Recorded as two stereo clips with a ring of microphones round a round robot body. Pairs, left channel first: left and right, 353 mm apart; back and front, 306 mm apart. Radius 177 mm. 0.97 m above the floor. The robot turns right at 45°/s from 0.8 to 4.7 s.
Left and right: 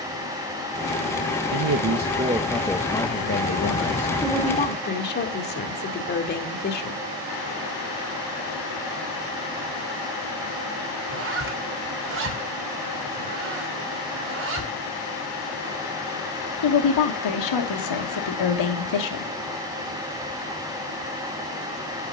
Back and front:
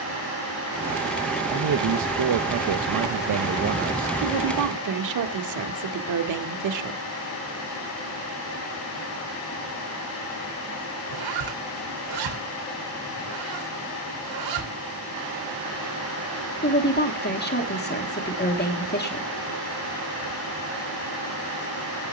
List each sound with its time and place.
1.5 s a man speaking: 50° right, 1.0 m; by 4.1 s 65° left, 1.0 m
4.2 s a woman speaking: 5° left, 2 m; by 7.0 s 25° left, 2 m
11.1 s a zipper: 35° right, 3.5 m
16.6 s a woman speaking: 125° left, 2.5 m